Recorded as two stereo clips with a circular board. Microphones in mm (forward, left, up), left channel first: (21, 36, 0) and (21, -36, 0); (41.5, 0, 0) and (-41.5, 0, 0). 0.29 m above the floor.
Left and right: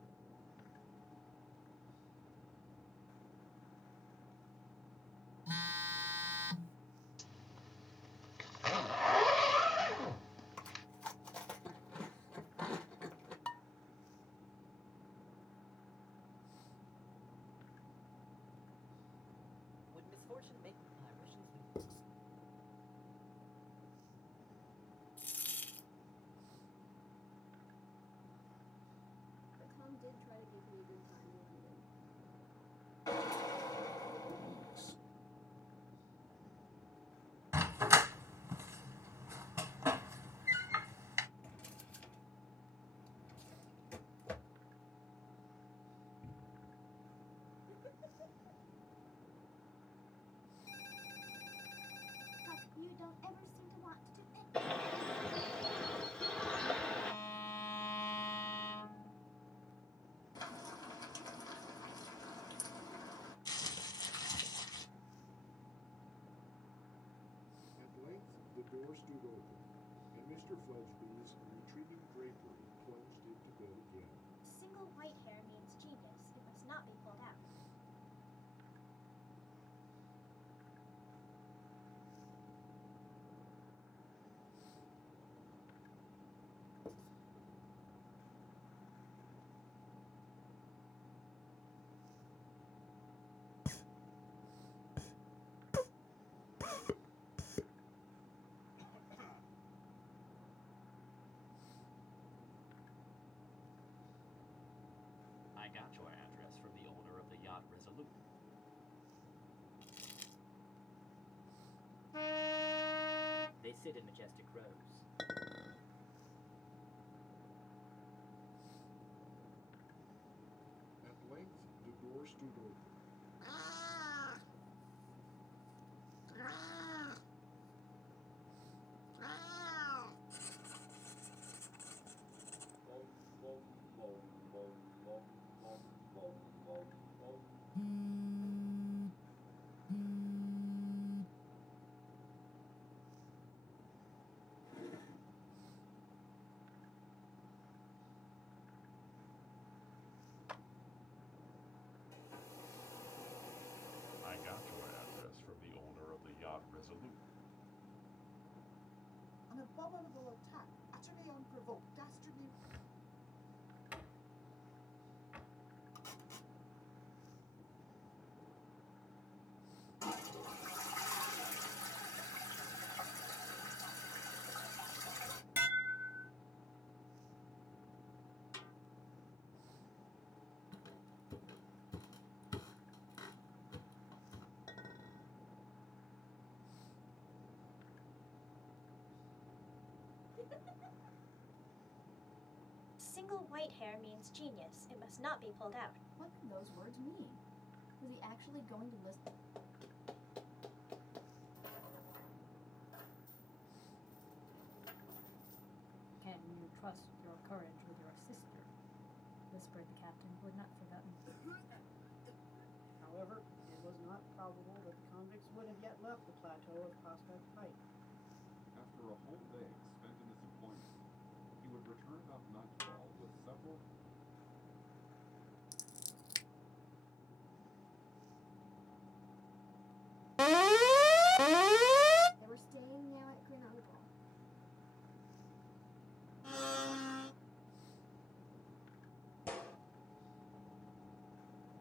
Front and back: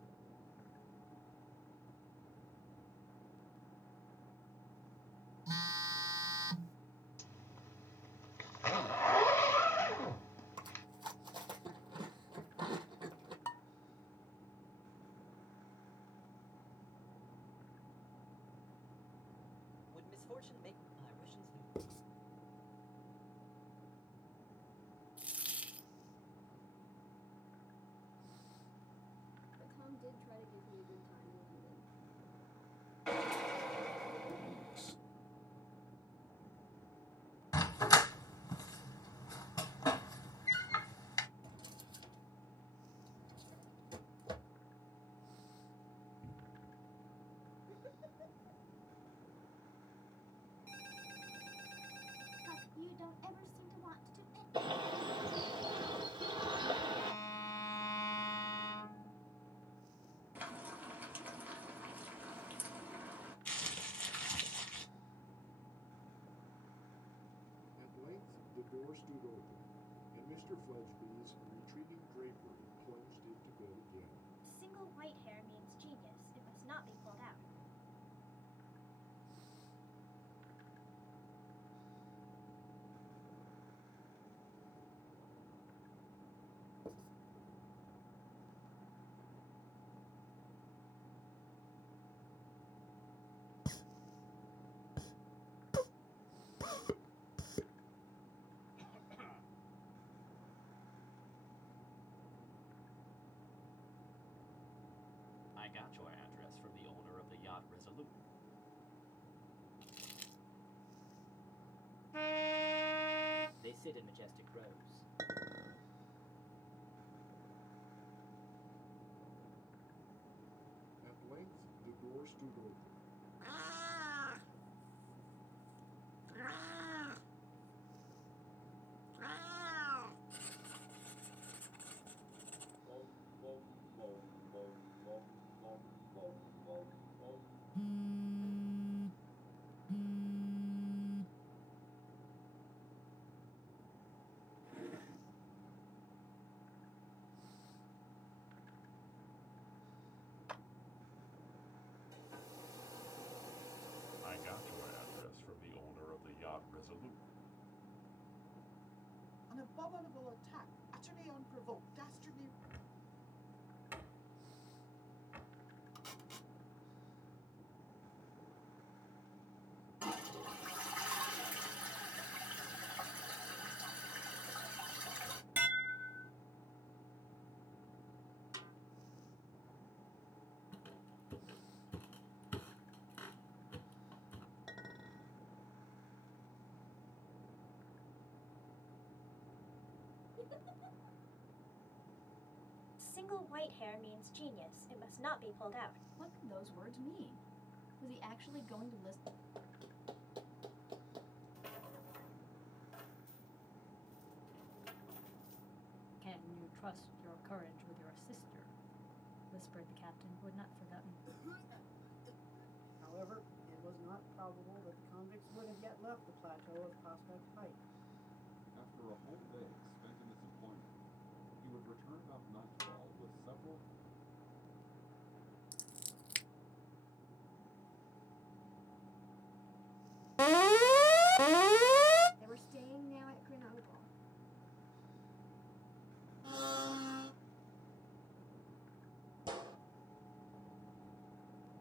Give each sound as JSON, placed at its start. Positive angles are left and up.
{"t": 5.5, "sound": "a phone buzzing", "azimuth_deg": -145, "distance_m": 0.6}
{"t": 7.2, "sound": "a zipper", "azimuth_deg": 5, "distance_m": 0.7}
{"t": 10.6, "sound": "chewing", "azimuth_deg": 165, "distance_m": 2.5}
{"t": 13.4, "sound": "dishes clattering", "azimuth_deg": 30, "distance_m": 0.7}
{"t": 19.9, "sound": "a man speaking", "azimuth_deg": -60, "distance_m": 1.0}
{"t": 21.8, "sound": "writing", "azimuth_deg": 85, "distance_m": 1.1}
{"t": 25.2, "sound": "a dropped coin", "azimuth_deg": 125, "distance_m": 0.5}
{"t": 29.6, "sound": "a woman speaking", "azimuth_deg": 125, "distance_m": 3.5}
{"t": 33.1, "sound": "a drill", "azimuth_deg": 85, "distance_m": 2.5}
{"t": 37.5, "sound": "a dog barking", "azimuth_deg": -40, "distance_m": 0.7}
{"t": 41.4, "sound": "a drawer", "azimuth_deg": 160, "distance_m": 1.8}
{"t": 46.2, "sound": "a cupboard door", "azimuth_deg": -150, "distance_m": 1.4}
{"t": 47.7, "sound": "a giggle", "azimuth_deg": 135, "distance_m": 4.0}
{"t": 50.7, "sound": "a ringtone", "azimuth_deg": 120, "distance_m": 2.5}
{"t": 52.5, "sound": "a woman speaking", "azimuth_deg": 140, "distance_m": 4.0}
{"t": 54.5, "sound": "a bird", "azimuth_deg": 165, "distance_m": 1.3}
{"t": 57.0, "sound": "a violin", "azimuth_deg": 50, "distance_m": 0.9}
{"t": 60.4, "sound": "frying", "azimuth_deg": 110, "distance_m": 2.0}
{"t": 63.5, "sound": "crumpling", "azimuth_deg": 75, "distance_m": 1.9}
{"t": 67.8, "sound": "a man speaking", "azimuth_deg": 135, "distance_m": 4.0}
{"t": 74.4, "sound": "a woman speaking", "azimuth_deg": 110, "distance_m": 2.0}
{"t": 86.8, "sound": "writing", "azimuth_deg": 170, "distance_m": 2.5}
{"t": 93.7, "sound": "a pop", "azimuth_deg": 35, "distance_m": 0.6}
{"t": 98.8, "sound": "a cough", "azimuth_deg": 70, "distance_m": 1.7}
{"t": 105.6, "sound": "a man speaking", "azimuth_deg": 45, "distance_m": 1.3}
{"t": 109.8, "sound": "crumpling", "azimuth_deg": 55, "distance_m": 0.8}
{"t": 112.1, "sound": "a trumpet", "azimuth_deg": 65, "distance_m": 1.4}
{"t": 113.6, "sound": "a man speaking", "azimuth_deg": 145, "distance_m": 1.9}
{"t": 115.2, "sound": "a clink", "azimuth_deg": -175, "distance_m": 0.5}
{"t": 121.0, "sound": "a man speaking", "azimuth_deg": 175, "distance_m": 1.2}
{"t": 123.4, "sound": "a cat meowing", "azimuth_deg": 115, "distance_m": 0.5}
{"t": 130.3, "sound": "writing", "azimuth_deg": 60, "distance_m": 0.6}
{"t": 132.9, "sound": "singing", "azimuth_deg": 135, "distance_m": 2.0}
{"t": 137.7, "sound": "a phone buzzing", "azimuth_deg": 75, "distance_m": 1.1}
{"t": 144.6, "sound": "a drawer", "azimuth_deg": 110, "distance_m": 2.0}
{"t": 150.5, "sound": "a clap", "azimuth_deg": -135, "distance_m": 0.9}
{"t": 152.1, "sound": "a hair dryer", "azimuth_deg": 135, "distance_m": 4.0}
{"t": 154.2, "sound": "a man speaking", "azimuth_deg": 40, "distance_m": 1.1}
{"t": 159.5, "sound": "a woman speaking", "azimuth_deg": 85, "distance_m": 1.9}
{"t": 162.6, "sound": "a cupboard door", "azimuth_deg": -140, "distance_m": 0.7}
{"t": 165.9, "sound": "tape being pulled", "azimuth_deg": 85, "distance_m": 2.0}
{"t": 170.0, "sound": "a toilet flushing", "azimuth_deg": 110, "distance_m": 2.5}
{"t": 175.6, "sound": "dishes clattering", "azimuth_deg": -130, "distance_m": 0.9}
{"t": 178.5, "sound": "a snare drum", "azimuth_deg": 130, "distance_m": 4.0}
{"t": 180.7, "sound": "a squeak", "azimuth_deg": 65, "distance_m": 1.1}
{"t": 184.7, "sound": "a clink", "azimuth_deg": 90, "distance_m": 1.5}
{"t": 190.4, "sound": "a giggle", "azimuth_deg": 170, "distance_m": 2.0}
{"t": 193.0, "sound": "a woman speaking", "azimuth_deg": 5, "distance_m": 1.1}
{"t": 196.2, "sound": "a woman speaking", "azimuth_deg": 85, "distance_m": 3.0}
{"t": 199.3, "sound": "running footsteps", "azimuth_deg": 175, "distance_m": 2.5}
{"t": 201.6, "sound": "a rattle", "azimuth_deg": 85, "distance_m": 1.8}
{"t": 206.2, "sound": "a woman speaking", "azimuth_deg": 80, "distance_m": 1.6}
{"t": 211.2, "sound": "a cough", "azimuth_deg": 135, "distance_m": 3.5}
{"t": 213.0, "sound": "a man speaking", "azimuth_deg": 150, "distance_m": 1.1}
{"t": 218.8, "sound": "a man speaking", "azimuth_deg": -165, "distance_m": 1.9}
{"t": 222.8, "sound": "a snare drum", "azimuth_deg": 40, "distance_m": 0.6}
{"t": 225.7, "sound": "scissors", "azimuth_deg": 70, "distance_m": 0.9}
{"t": 230.4, "sound": "an alarm", "azimuth_deg": -15, "distance_m": 0.8}
{"t": 232.4, "sound": "a woman speaking", "azimuth_deg": 80, "distance_m": 2.5}
{"t": 236.4, "sound": "a blender", "azimuth_deg": 170, "distance_m": 2.0}
{"t": 239.5, "sound": "a gunshot", "azimuth_deg": 160, "distance_m": 1.9}